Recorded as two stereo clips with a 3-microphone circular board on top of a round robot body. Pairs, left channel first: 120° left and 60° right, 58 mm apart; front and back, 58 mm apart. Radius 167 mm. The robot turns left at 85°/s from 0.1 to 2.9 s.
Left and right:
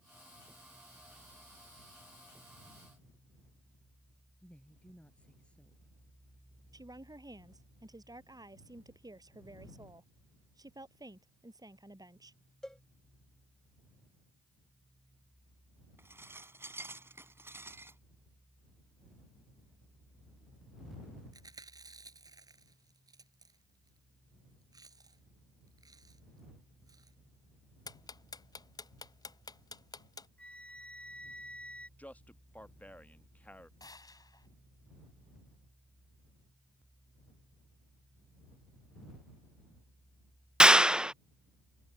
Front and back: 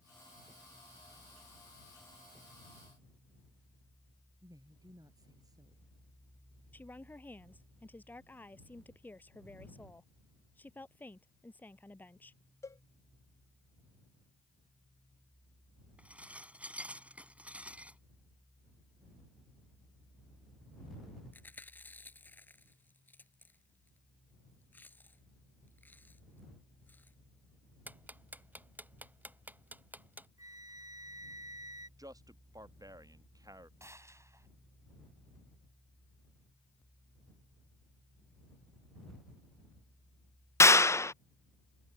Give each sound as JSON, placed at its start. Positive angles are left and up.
{"t": 4.4, "sound": "a woman speaking", "azimuth_deg": -165}
{"t": 6.7, "sound": "a woman speaking", "azimuth_deg": -60}
{"t": 12.6, "sound": "a cowbell", "azimuth_deg": 40}
{"t": 16.0, "sound": "dishes clattering", "azimuth_deg": -110}
{"t": 21.3, "sound": "chewing", "azimuth_deg": -60}
{"t": 27.9, "sound": "ticking", "azimuth_deg": 115}
{"t": 30.4, "sound": "a flute", "azimuth_deg": -170}
{"t": 32.0, "sound": "a man speaking", "azimuth_deg": -175}
{"t": 33.8, "sound": "a gunshot", "azimuth_deg": 135}
{"t": 40.6, "sound": "a clap", "azimuth_deg": 15}